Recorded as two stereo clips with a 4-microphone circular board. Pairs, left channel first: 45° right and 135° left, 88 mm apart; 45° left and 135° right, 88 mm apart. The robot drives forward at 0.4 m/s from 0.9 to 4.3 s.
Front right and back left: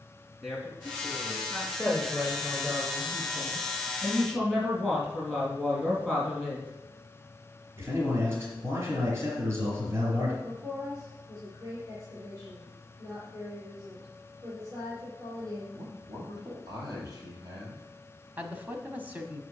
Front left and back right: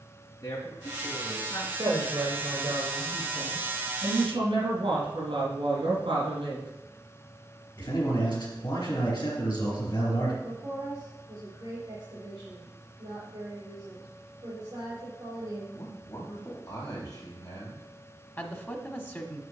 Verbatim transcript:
Certo, eh, sono bravo, esistono. And you shall never want for love while your father lives. If anyone asks, why should I accept the results of valid argument? Before us was a great excavation, not very recent, for the sides had fallen in. What wonderful eyes she had. At the foot of a certain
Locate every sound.
0.4 s a man speaking: 45° left, 3 m; by 1.7 s 50° left, 2.5 m
1.8 s a woman speaking: 140° right, 4 m; by 6.7 s 150° right, 4.5 m
7.8 s a man speaking: 80° left, 4 m
10.4 s a woman speaking: 175° right, 4.5 m
15.7 s a man speaking: 90° left, 4.5 m
18.4 s a man speaking: 85° left, 1.2 m